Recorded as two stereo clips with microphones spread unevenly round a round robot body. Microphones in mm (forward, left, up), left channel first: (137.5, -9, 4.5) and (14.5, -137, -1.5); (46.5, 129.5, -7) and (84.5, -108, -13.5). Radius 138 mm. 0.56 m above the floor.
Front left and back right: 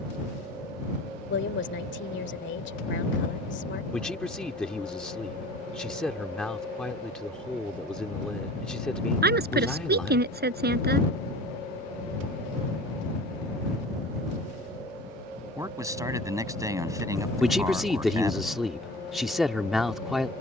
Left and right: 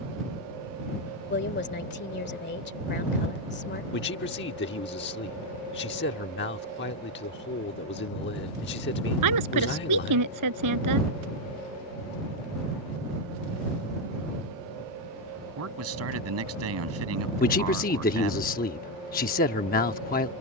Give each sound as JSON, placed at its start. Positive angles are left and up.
{"t": 1.3, "sound": "a woman speaking", "azimuth_deg": 55}
{"t": 3.9, "sound": "a man speaking", "azimuth_deg": 130}
{"t": 9.2, "sound": "a woman speaking", "azimuth_deg": -105}
{"t": 15.6, "sound": "a man speaking", "azimuth_deg": -60}
{"t": 17.4, "sound": "a man speaking", "azimuth_deg": 140}